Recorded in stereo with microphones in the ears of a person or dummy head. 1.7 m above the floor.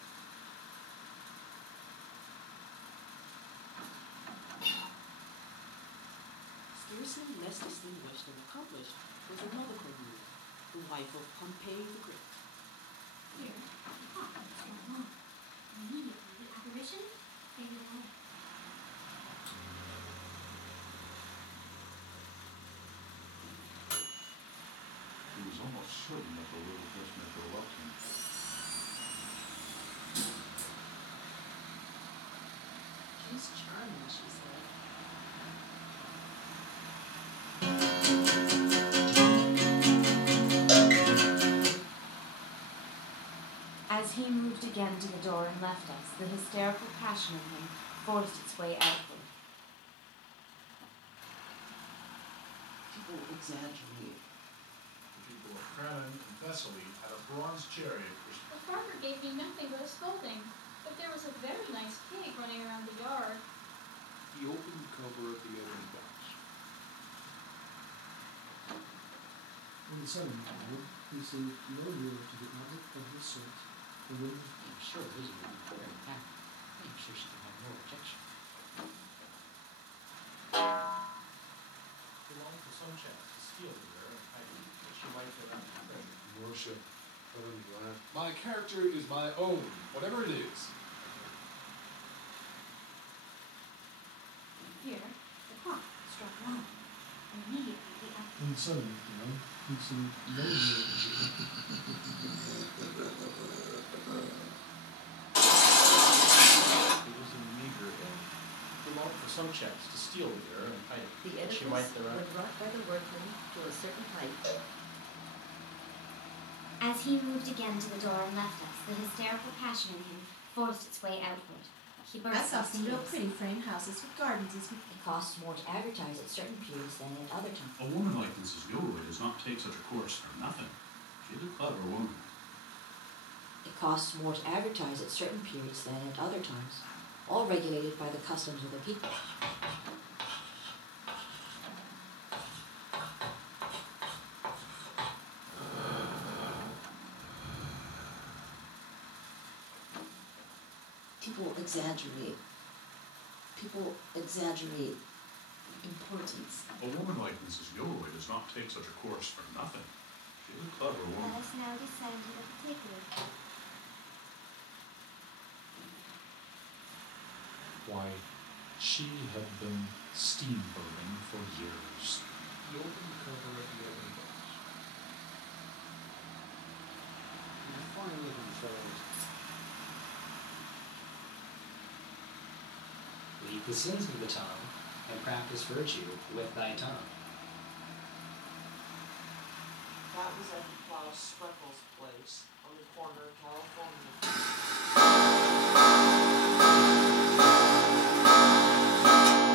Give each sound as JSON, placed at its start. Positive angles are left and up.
{"t": 4.6, "sound": "a guitar", "side_deg": 20, "distance_m": 0.5}
{"t": 6.8, "sound": "a woman speaking", "side_deg": 55, "distance_m": 0.6}
{"t": 13.4, "sound": "a woman speaking", "side_deg": -55, "distance_m": 1.6}
{"t": 19.2, "sound": "a microwave", "side_deg": 40, "distance_m": 0.6}
{"t": 25.4, "sound": "a man speaking", "side_deg": -55, "distance_m": 1.6}
{"t": 28.0, "sound": "a squeak", "side_deg": -45, "distance_m": 0.8}
{"t": 33.2, "sound": "a woman speaking", "side_deg": -50, "distance_m": 1.3}
{"t": 37.6, "sound": "a guitar", "side_deg": -50, "distance_m": 0.6}
{"t": 40.7, "sound": "a cowbell", "side_deg": -5, "distance_m": 0.7}
{"t": 43.9, "sound": "a woman speaking", "side_deg": 25, "distance_m": 0.6}
{"t": 48.8, "sound": "a clap", "side_deg": -5, "distance_m": 0.7}
{"t": 52.9, "sound": "a woman speaking", "side_deg": -40, "distance_m": 0.6}
{"t": 55.1, "sound": "a man speaking", "side_deg": -55, "distance_m": 1.5}
{"t": 58.5, "sound": "a woman speaking", "side_deg": -40, "distance_m": 1.2}
{"t": 64.3, "sound": "a man speaking", "side_deg": 45, "distance_m": 0.6}
{"t": 69.9, "sound": "a man speaking", "side_deg": -70, "distance_m": 0.7}
{"t": 74.6, "sound": "a man speaking", "side_deg": -35, "distance_m": 0.5}
{"t": 80.5, "sound": "a snare drum", "side_deg": 35, "distance_m": 0.8}
{"t": 82.3, "sound": "a man speaking", "side_deg": -65, "distance_m": 1.4}
{"t": 86.2, "sound": "a man speaking", "side_deg": -50, "distance_m": 1.1}
{"t": 88.1, "sound": "a man speaking", "side_deg": -55, "distance_m": 1.0}
{"t": 94.8, "sound": "a woman speaking", "side_deg": 20, "distance_m": 0.9}
{"t": 98.4, "sound": "a man speaking", "side_deg": -15, "distance_m": 1.0}
{"t": 100.3, "sound": "laughter", "side_deg": -70, "distance_m": 0.7}
{"t": 105.3, "sound": "a baby crying", "side_deg": 50, "distance_m": 0.7}
{"t": 107.0, "sound": "a man speaking", "side_deg": 5, "distance_m": 0.6}
{"t": 108.8, "sound": "a man speaking", "side_deg": -55, "distance_m": 0.9}
{"t": 111.2, "sound": "a woman speaking", "side_deg": -45, "distance_m": 0.6}
{"t": 114.4, "sound": "a cowbell", "side_deg": -50, "distance_m": 1.6}
{"t": 116.8, "sound": "a woman speaking", "side_deg": 65, "distance_m": 1.0}
{"t": 122.3, "sound": "a woman speaking", "side_deg": -50, "distance_m": 1.4}
{"t": 124.9, "sound": "a woman speaking", "side_deg": 20, "distance_m": 1.1}
{"t": 127.8, "sound": "a man speaking", "side_deg": -45, "distance_m": 1.3}
{"t": 133.7, "sound": "a woman speaking", "side_deg": -40, "distance_m": 0.8}
{"t": 139.0, "sound": "writing", "side_deg": -50, "distance_m": 0.7}
{"t": 145.5, "sound": "breathing", "side_deg": -70, "distance_m": 1.3}
{"t": 151.2, "sound": "a woman speaking", "side_deg": 80, "distance_m": 0.8}
{"t": 156.8, "sound": "a man speaking", "side_deg": 65, "distance_m": 0.8}
{"t": 161.2, "sound": "a woman speaking", "side_deg": -85, "distance_m": 0.9}
{"t": 163.1, "sound": "a microwave", "side_deg": -60, "distance_m": 0.7}
{"t": 167.9, "sound": "a man speaking", "side_deg": -30, "distance_m": 0.6}
{"t": 172.6, "sound": "a man speaking", "side_deg": 5, "distance_m": 1.0}
{"t": 177.6, "sound": "a man speaking", "side_deg": -60, "distance_m": 0.7}
{"t": 179.1, "sound": "a dropped coin", "side_deg": -35, "distance_m": 1.4}
{"t": 183.4, "sound": "a man speaking", "side_deg": 45, "distance_m": 0.9}
{"t": 190.1, "sound": "a woman speaking", "side_deg": 0, "distance_m": 0.8}
{"t": 194.2, "sound": "a chime", "side_deg": -25, "distance_m": 0.6}